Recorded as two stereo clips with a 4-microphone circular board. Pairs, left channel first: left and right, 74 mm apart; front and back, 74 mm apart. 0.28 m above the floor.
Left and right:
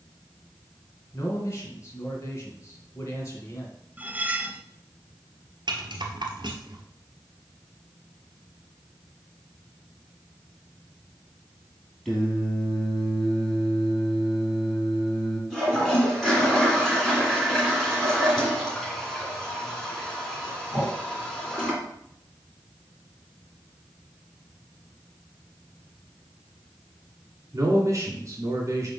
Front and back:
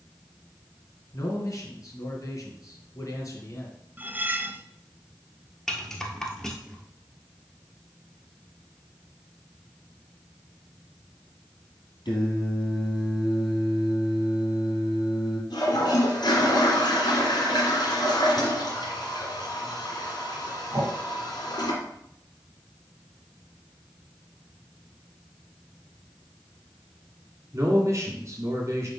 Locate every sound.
1.1 s a man speaking: 40° left, 2.5 m
4.0 s cutlery clinking: 140° right, 0.6 m
5.7 s a rattle: 85° right, 1.2 m
12.1 s singing: 5° left, 3.5 m
15.5 s a toilet flushing: 5° left, 2.5 m
20.7 s a whoosh: 155° right, 2.5 m
27.5 s a man speaking: 130° right, 2.5 m